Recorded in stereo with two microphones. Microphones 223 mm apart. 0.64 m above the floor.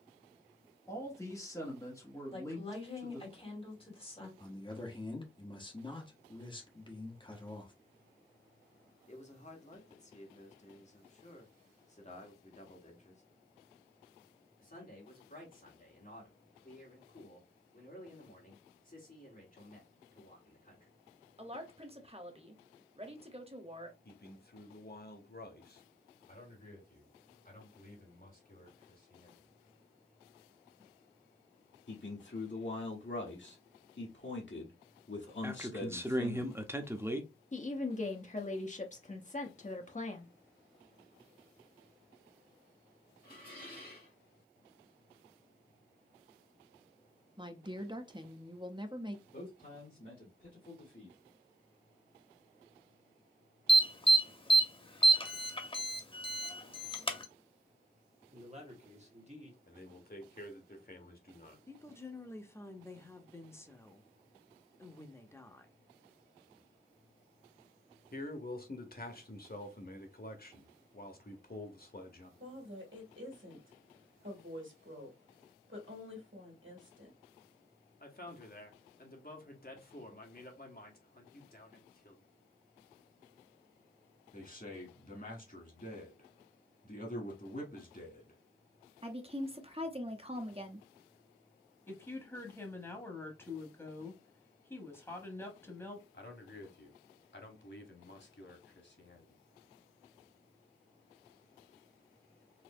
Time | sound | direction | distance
0.9 | a man speaking | 15° left (ahead or behind) | 1.6 m
2.3 | a woman speaking | 25° left (ahead or behind) | 2 m
4.4 | a man speaking | 20° left (ahead or behind) | 1.1 m
9.1 | a man speaking | 30° left (ahead or behind) | 1.0 m
14.6 | a man speaking | 40° left (ahead or behind) | 2.5 m
21.4 | a woman speaking | 25° right (ahead or behind) | 0.8 m
24.1 | a man speaking | 45° left (ahead or behind) | 1.0 m
26.3 | a man speaking | 40° left (ahead or behind) | 2.5 m
31.9 | a man speaking | 55° left (ahead or behind) | 1.0 m
35.4 | a man speaking | 10° right (ahead or behind) | 0.6 m
37.5 | a woman speaking | 35° left (ahead or behind) | 0.6 m
43.2 | dishes clattering | 40° left (ahead or behind) | 1.8 m
47.4 | a woman speaking | 20° right (ahead or behind) | 0.6 m
49.3 | a man speaking | 45° left (ahead or behind) | 1.5 m
53.7 | an alarm | 25° left (ahead or behind) | 0.6 m
58.3 | a man speaking | 30° right (ahead or behind) | 1.3 m
59.7 | a man speaking | 40° left (ahead or behind) | 1.0 m
61.7 | a woman speaking | 10° left (ahead or behind) | 0.6 m
68.1 | a man speaking | 45° left (ahead or behind) | 0.9 m
72.4 | a woman speaking | 60° right (ahead or behind) | 1.9 m
78.0 | a man speaking | 40° left (ahead or behind) | 1.2 m
84.3 | a man speaking | 40° left (ahead or behind) | 1.6 m
89.0 | a woman speaking | 25° right (ahead or behind) | 0.7 m
91.9 | a woman speaking | 10° left (ahead or behind) | 0.9 m
96.1 | a man speaking | 55° left (ahead or behind) | 1.3 m